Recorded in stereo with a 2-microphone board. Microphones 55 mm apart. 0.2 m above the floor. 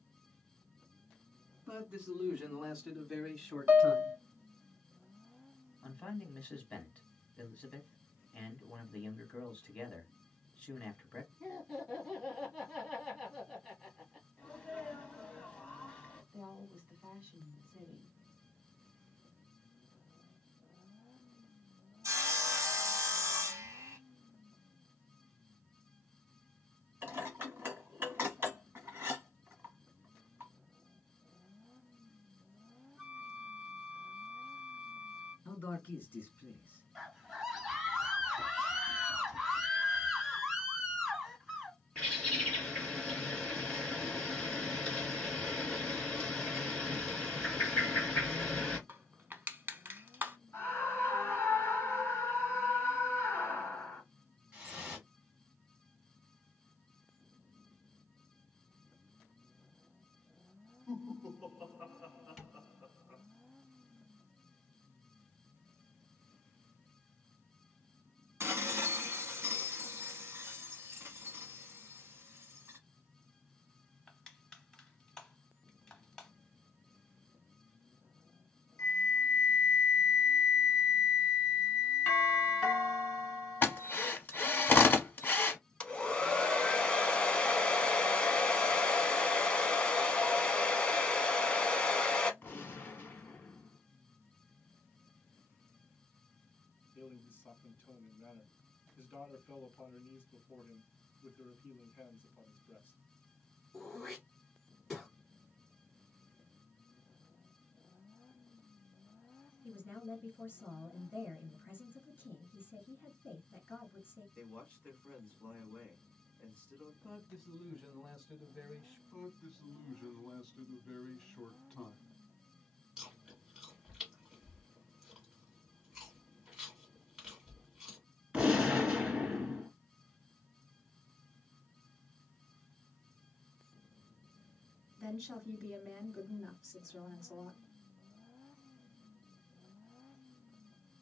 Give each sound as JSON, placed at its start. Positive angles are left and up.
{"t": 1.7, "sound": "a man speaking", "side_deg": -20, "distance_m": 1.6}
{"t": 3.7, "sound": "a piano", "side_deg": -40, "distance_m": 0.6}
{"t": 5.8, "sound": "a man speaking", "side_deg": 25, "distance_m": 1.2}
{"t": 11.4, "sound": "laughter", "side_deg": 0, "distance_m": 1.2}
{"t": 14.4, "sound": "a sneeze", "side_deg": 25, "distance_m": 1.1}
{"t": 16.3, "sound": "a woman speaking", "side_deg": -25, "distance_m": 1.6}
{"t": 22.0, "sound": "sawing", "side_deg": -75, "distance_m": 1.2}
{"t": 27.0, "sound": "dishes clattering", "side_deg": -40, "distance_m": 1.1}
{"t": 33.0, "sound": "a flute", "side_deg": -20, "distance_m": 0.5}
{"t": 35.5, "sound": "a man speaking", "side_deg": 35, "distance_m": 2.0}
{"t": 37.0, "sound": "a scream", "side_deg": -5, "distance_m": 1.1}
{"t": 42.0, "sound": "a bird", "side_deg": 15, "distance_m": 1.7}
{"t": 48.9, "sound": "crushing", "side_deg": -40, "distance_m": 0.5}
{"t": 50.5, "sound": "a scream", "side_deg": 45, "distance_m": 1.8}
{"t": 54.5, "sound": "dripping", "side_deg": -15, "distance_m": 1.8}
{"t": 60.9, "sound": "laughter", "side_deg": -10, "distance_m": 1.6}
{"t": 62.4, "sound": "tapping", "side_deg": 0, "distance_m": 2.0}
{"t": 68.4, "sound": "dishes clattering", "side_deg": -50, "distance_m": 1.0}
{"t": 74.1, "sound": "crushing", "side_deg": 15, "distance_m": 0.9}
{"t": 78.8, "sound": "a flute", "side_deg": 65, "distance_m": 0.7}
{"t": 82.1, "sound": "a doorbell", "side_deg": 10, "distance_m": 1.6}
{"t": 83.6, "sound": "a drill", "side_deg": 40, "distance_m": 0.9}
{"t": 85.8, "sound": "a hair dryer", "side_deg": 20, "distance_m": 0.6}
{"t": 92.4, "sound": "a gunshot", "side_deg": 40, "distance_m": 0.9}
{"t": 97.0, "sound": "a man speaking", "side_deg": 30, "distance_m": 1.9}
{"t": 103.7, "sound": "throat clearing", "side_deg": 5, "distance_m": 1.8}
{"t": 109.6, "sound": "a woman speaking", "side_deg": 35, "distance_m": 2.0}
{"t": 114.3, "sound": "a man speaking", "side_deg": 25, "distance_m": 1.6}
{"t": 117.0, "sound": "a man speaking", "side_deg": 10, "distance_m": 1.3}
{"t": 119.1, "sound": "a man speaking", "side_deg": 10, "distance_m": 1.0}
{"t": 123.0, "sound": "chewing", "side_deg": -10, "distance_m": 2.0}
{"t": 128.3, "sound": "a gunshot", "side_deg": -20, "distance_m": 1.5}
{"t": 135.0, "sound": "a woman speaking", "side_deg": 0, "distance_m": 1.7}